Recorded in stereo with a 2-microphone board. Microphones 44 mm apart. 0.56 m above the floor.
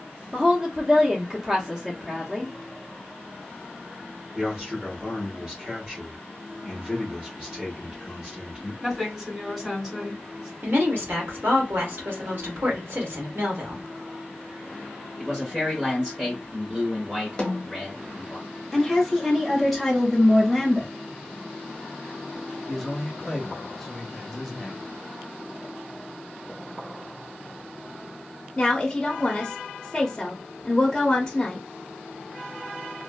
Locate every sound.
0.3 s a woman speaking: 20° right (ahead or behind), 0.8 m
4.3 s a man speaking: 20° right (ahead or behind), 1.1 m
8.8 s a woman speaking: 15° right (ahead or behind), 1.5 m
10.6 s a woman speaking: 65° right (ahead or behind), 1.2 m
15.2 s a man speaking: 20° right (ahead or behind), 1.5 m
17.4 s a snare drum: 20° left (ahead or behind), 1.0 m
18.7 s a woman speaking: centre (ahead or behind), 1.3 m
22.7 s a man speaking: centre (ahead or behind), 0.8 m
28.6 s a woman speaking: 10° left (ahead or behind), 0.7 m